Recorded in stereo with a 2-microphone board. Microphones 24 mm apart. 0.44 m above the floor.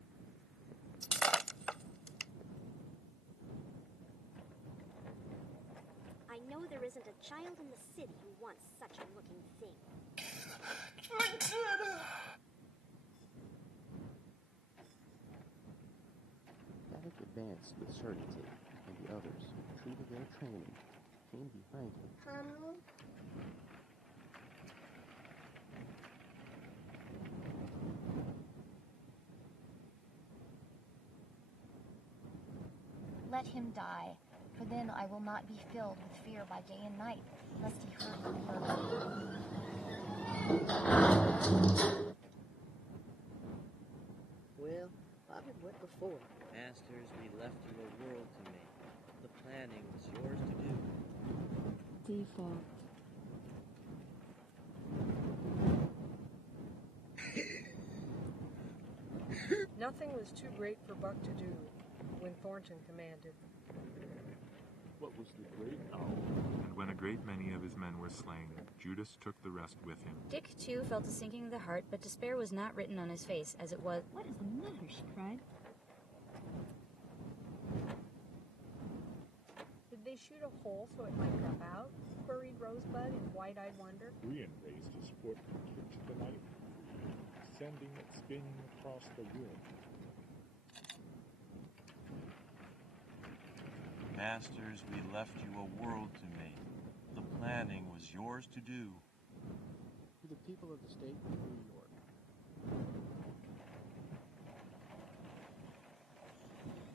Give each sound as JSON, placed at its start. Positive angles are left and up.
{"t": 1.0, "sound": "breaking glass", "side_deg": 55}
{"t": 6.3, "sound": "a woman speaking", "side_deg": -10}
{"t": 10.2, "sound": "a sneeze", "side_deg": -30}
{"t": 16.9, "sound": "a man speaking", "side_deg": 85}
{"t": 22.2, "sound": "a child speaking", "side_deg": 85}
{"t": 33.3, "sound": "a woman speaking", "side_deg": 30}
{"t": 38.0, "sound": "a sliding door", "side_deg": 70}
{"t": 44.6, "sound": "a man speaking", "side_deg": 25}
{"t": 46.5, "sound": "a man speaking", "side_deg": -20}
{"t": 52.0, "sound": "a woman speaking", "side_deg": 65}
{"t": 57.2, "sound": "a gasp", "side_deg": 60}
{"t": 59.8, "sound": "a woman speaking", "side_deg": -25}
{"t": 65.0, "sound": "a man speaking", "side_deg": -85}
{"t": 66.6, "sound": "a man speaking", "side_deg": -15}
{"t": 70.3, "sound": "a woman speaking", "side_deg": 20}
{"t": 74.1, "sound": "a woman speaking", "side_deg": -45}
{"t": 79.9, "sound": "a woman speaking", "side_deg": -15}
{"t": 84.2, "sound": "a man speaking", "side_deg": 70}
{"t": 90.7, "sound": "a camera shutter", "side_deg": 40}
{"t": 94.1, "sound": "a man speaking", "side_deg": -35}
{"t": 100.2, "sound": "a man speaking", "side_deg": 50}